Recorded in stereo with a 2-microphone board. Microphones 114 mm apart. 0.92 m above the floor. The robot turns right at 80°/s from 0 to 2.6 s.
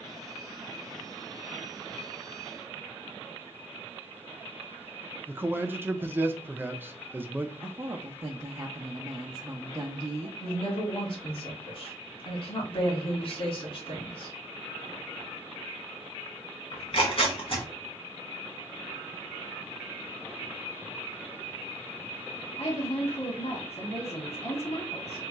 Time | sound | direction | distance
5.3 | a man speaking | 20° right (ahead or behind) | 0.5 m
7.6 | a woman speaking | 30° right (ahead or behind) | 0.7 m
10.4 | a woman speaking | 50° left (ahead or behind) | 2.0 m
16.7 | tearing paper | 55° left (ahead or behind) | 1.8 m
22.6 | a woman speaking | 70° left (ahead or behind) | 2 m